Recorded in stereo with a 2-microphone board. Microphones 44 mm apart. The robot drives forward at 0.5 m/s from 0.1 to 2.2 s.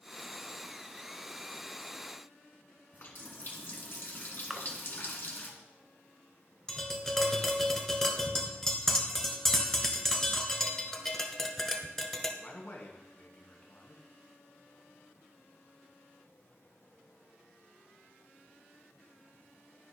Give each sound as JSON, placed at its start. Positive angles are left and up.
{"t": 2.9, "sound": "a running tap", "side_deg": 55, "distance_m": 1.5}
{"t": 4.5, "sound": "a splash", "side_deg": -10, "distance_m": 0.7}
{"t": 6.7, "sound": "tapping", "side_deg": 10, "distance_m": 1.2}
{"t": 12.4, "sound": "a man speaking", "side_deg": 45, "distance_m": 1.8}